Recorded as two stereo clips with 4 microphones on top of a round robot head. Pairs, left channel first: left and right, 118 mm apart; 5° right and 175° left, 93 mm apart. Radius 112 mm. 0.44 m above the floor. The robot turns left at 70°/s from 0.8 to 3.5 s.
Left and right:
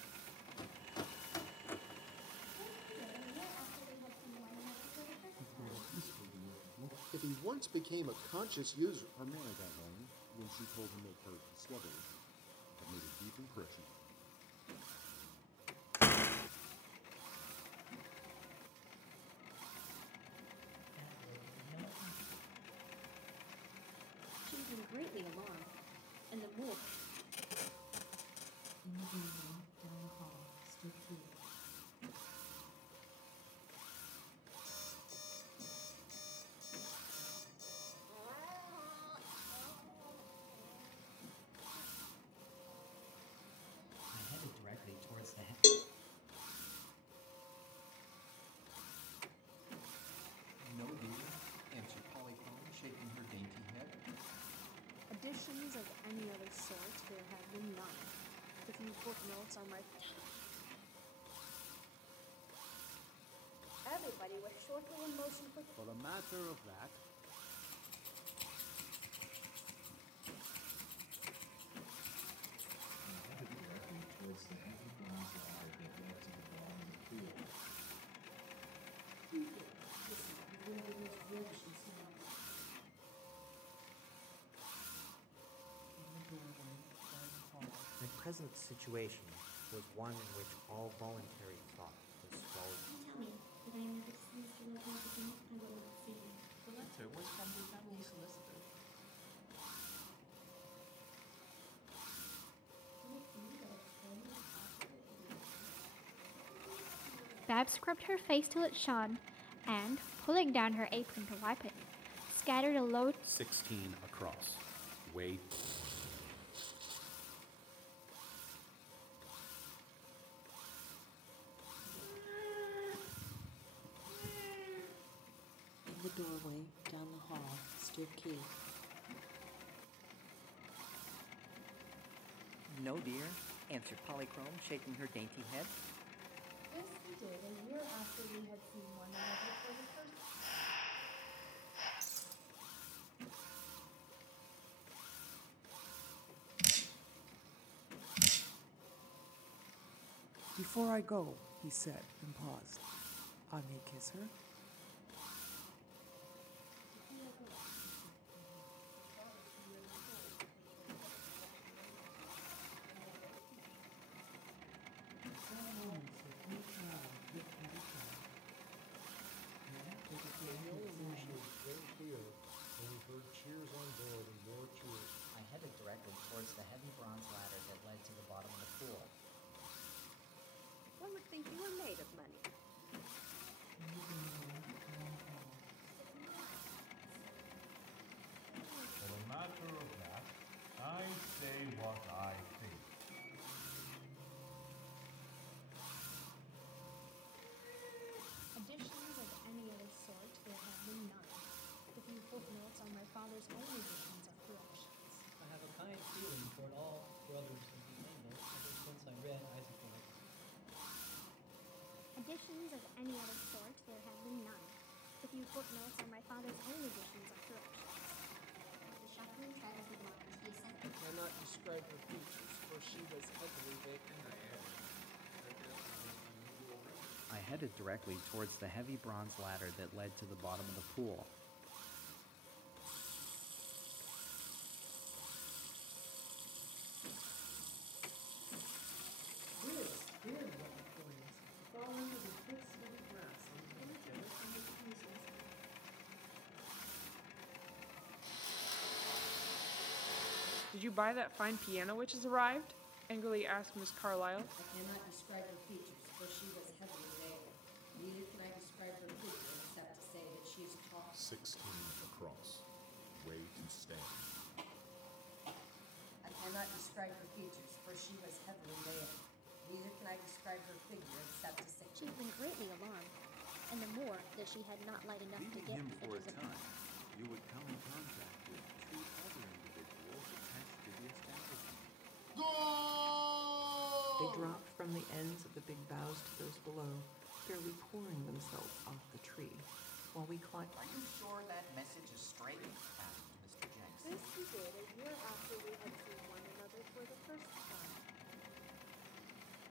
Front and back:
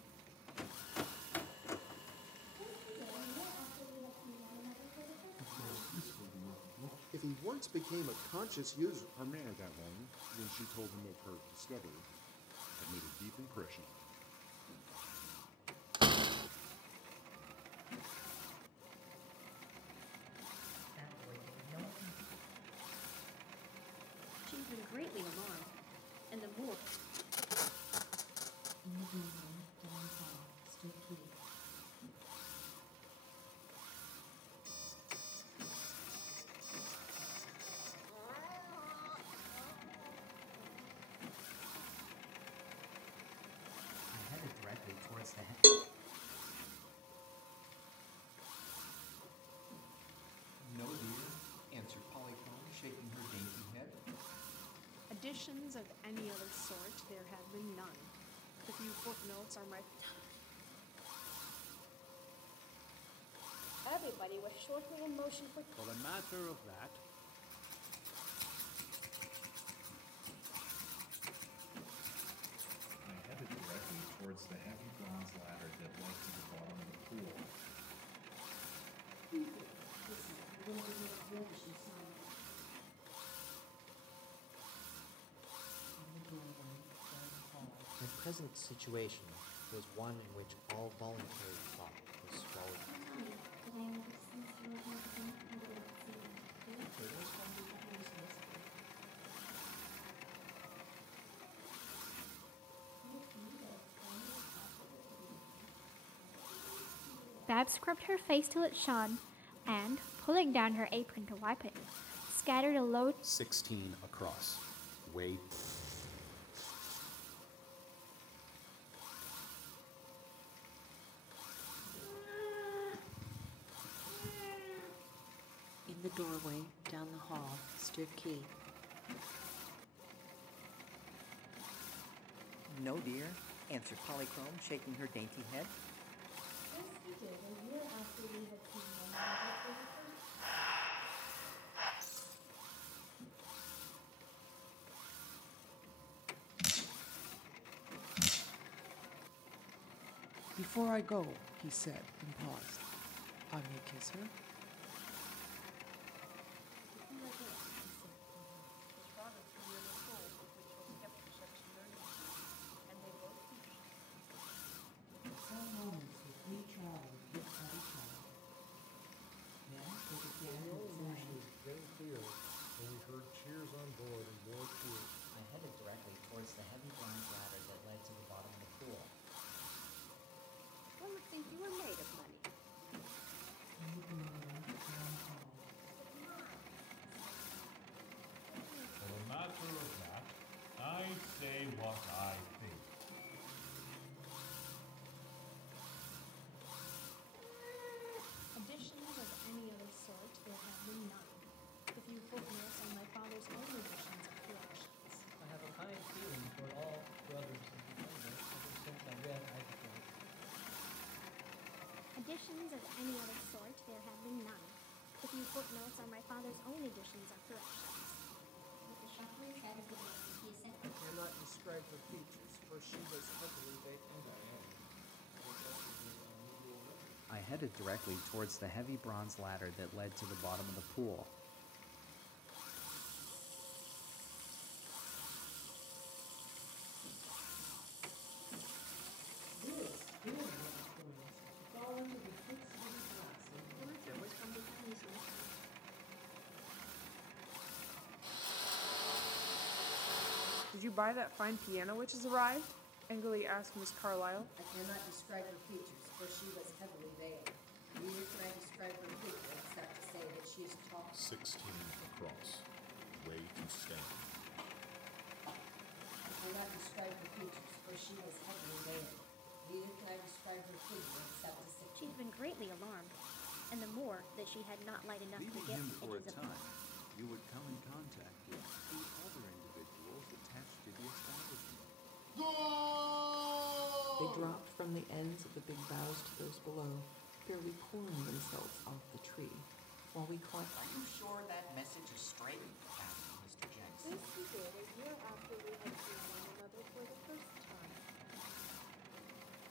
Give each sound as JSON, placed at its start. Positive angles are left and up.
{"t": 0.5, "sound": "a rattle", "azimuth_deg": 95, "distance_m": 1.3}
{"t": 2.6, "sound": "a woman speaking", "azimuth_deg": -140, "distance_m": 4.0}
{"t": 5.4, "sound": "a man speaking", "azimuth_deg": -90, "distance_m": 8.5}
{"t": 7.1, "sound": "a man speaking", "azimuth_deg": -135, "distance_m": 1.3}
{"t": 9.2, "sound": "a man speaking", "azimuth_deg": 80, "distance_m": 1.1}
{"t": 15.9, "sound": "a door slam", "azimuth_deg": 160, "distance_m": 0.8}
{"t": 21.0, "sound": "a man speaking", "azimuth_deg": 120, "distance_m": 8.5}
{"t": 24.5, "sound": "a woman speaking", "azimuth_deg": -85, "distance_m": 1.6}
{"t": 26.9, "sound": "tape being pulled", "azimuth_deg": 50, "distance_m": 0.6}
{"t": 28.8, "sound": "a woman speaking", "azimuth_deg": 150, "distance_m": 6.0}
{"t": 34.6, "sound": "an alarm clock", "azimuth_deg": 150, "distance_m": 9.5}
{"t": 38.1, "sound": "crying", "azimuth_deg": -50, "distance_m": 1.9}
{"t": 44.1, "sound": "a man speaking", "azimuth_deg": 120, "distance_m": 4.5}
{"t": 45.6, "sound": "a cowbell", "azimuth_deg": 105, "distance_m": 0.6}
{"t": 50.6, "sound": "a man speaking", "azimuth_deg": -45, "distance_m": 3.5}
{"t": 55.1, "sound": "a woman speaking", "azimuth_deg": -85, "distance_m": 1.0}
{"t": 60.0, "sound": "whispering", "azimuth_deg": 130, "distance_m": 8.5}
{"t": 63.9, "sound": "a woman speaking", "azimuth_deg": 25, "distance_m": 2.0}
{"t": 65.8, "sound": "a man speaking", "azimuth_deg": -60, "distance_m": 0.8}
{"t": 67.5, "sound": "scissors", "azimuth_deg": 135, "distance_m": 4.0}
{"t": 73.0, "sound": "a man speaking", "azimuth_deg": 110, "distance_m": 8.0}
{"t": 79.3, "sound": "a woman speaking", "azimuth_deg": -100, "distance_m": 6.5}
{"t": 86.0, "sound": "a woman speaking", "azimuth_deg": -15, "distance_m": 2.5}
{"t": 88.0, "sound": "a man speaking", "azimuth_deg": -25, "distance_m": 1.6}
{"t": 92.9, "sound": "a woman speaking", "azimuth_deg": -125, "distance_m": 8.5}
{"t": 96.7, "sound": "a woman speaking", "azimuth_deg": 175, "distance_m": 4.0}
{"t": 103.0, "sound": "a woman speaking", "azimuth_deg": -150, "distance_m": 7.0}
{"t": 107.5, "sound": "a woman speaking", "azimuth_deg": 150, "distance_m": 0.7}
{"t": 113.2, "sound": "a man speaking", "azimuth_deg": -20, "distance_m": 1.3}
{"t": 115.5, "sound": "a gunshot", "azimuth_deg": -130, "distance_m": 1.6}
{"t": 121.8, "sound": "a cat meowing", "azimuth_deg": -85, "distance_m": 2.5}
{"t": 125.9, "sound": "a woman speaking", "azimuth_deg": 75, "distance_m": 1.6}
{"t": 132.7, "sound": "a man speaking", "azimuth_deg": -30, "distance_m": 0.9}
{"t": 136.7, "sound": "a woman speaking", "azimuth_deg": -145, "distance_m": 2.5}
{"t": 139.1, "sound": "breathing", "azimuth_deg": 110, "distance_m": 4.5}
{"t": 142.0, "sound": "breaking glass", "azimuth_deg": -120, "distance_m": 3.0}
{"t": 146.6, "sound": "dripping", "azimuth_deg": -95, "distance_m": 1.2}
{"t": 150.6, "sound": "a woman speaking", "azimuth_deg": -70, "distance_m": 0.8}
{"t": 156.9, "sound": "a woman speaking", "azimuth_deg": 110, "distance_m": 7.5}
{"t": 159.0, "sound": "a woman speaking", "azimuth_deg": 75, "distance_m": 3.0}
{"t": 165.3, "sound": "a woman speaking", "azimuth_deg": -70, "distance_m": 4.0}
{"t": 170.5, "sound": "a man speaking", "azimuth_deg": -65, "distance_m": 2.5}
{"t": 175.3, "sound": "a man speaking", "azimuth_deg": -140, "distance_m": 3.0}
{"t": 181.0, "sound": "a woman speaking", "azimuth_deg": -145, "distance_m": 1.4}
{"t": 183.8, "sound": "a woman speaking", "azimuth_deg": -140, "distance_m": 9.5}
{"t": 186.0, "sound": "a woman speaking", "azimuth_deg": -70, "distance_m": 8.0}
{"t": 189.0, "sound": "a man speaking", "azimuth_deg": -30, "distance_m": 3.5}
{"t": 192.9, "sound": "a microwave", "azimuth_deg": -55, "distance_m": 2.5}
{"t": 197.2, "sound": "a cat meowing", "azimuth_deg": 95, "distance_m": 6.0}
{"t": 198.6, "sound": "a woman speaking", "azimuth_deg": -40, "distance_m": 2.5}
{"t": 205.4, "sound": "a man speaking", "azimuth_deg": -80, "distance_m": 3.0}
{"t": 212.2, "sound": "a woman speaking", "azimuth_deg": 40, "distance_m": 1.0}
{"t": 218.8, "sound": "a woman speaking", "azimuth_deg": -150, "distance_m": 6.0}
{"t": 220.8, "sound": "a woman speaking", "azimuth_deg": -130, "distance_m": 1.7}
{"t": 224.1, "sound": "a man speaking", "azimuth_deg": -175, "distance_m": 8.5}
{"t": 227.3, "sound": "a man speaking", "azimuth_deg": -30, "distance_m": 0.8}
{"t": 232.8, "sound": "a running tap", "azimuth_deg": -135, "distance_m": 3.5}
{"t": 239.5, "sound": "a woman speaking", "azimuth_deg": -160, "distance_m": 7.0}
{"t": 243.8, "sound": "a woman speaking", "azimuth_deg": 95, "distance_m": 6.0}
{"t": 248.2, "sound": "sawing", "azimuth_deg": 145, "distance_m": 7.0}
{"t": 250.7, "sound": "a woman speaking", "azimuth_deg": -160, "distance_m": 0.9}
{"t": 254.6, "sound": "a woman speaking", "azimuth_deg": 130, "distance_m": 7.5}
{"t": 261.1, "sound": "a man speaking", "azimuth_deg": -35, "distance_m": 1.6}
{"t": 264.6, "sound": "footsteps", "azimuth_deg": -115, "distance_m": 6.0}
{"t": 266.2, "sound": "a woman speaking", "azimuth_deg": -155, "distance_m": 4.5}
{"t": 271.9, "sound": "a woman speaking", "azimuth_deg": -60, "distance_m": 0.8}
{"t": 275.4, "sound": "a man speaking", "azimuth_deg": -35, "distance_m": 1.7}
{"t": 282.4, "sound": "a shout", "azimuth_deg": -140, "distance_m": 3.5}
{"t": 284.2, "sound": "a woman speaking", "azimuth_deg": -5, "distance_m": 1.3}
{"t": 290.8, "sound": "a man speaking", "azimuth_deg": -35, "distance_m": 3.0}
{"t": 294.0, "sound": "a woman speaking", "azimuth_deg": 150, "distance_m": 2.0}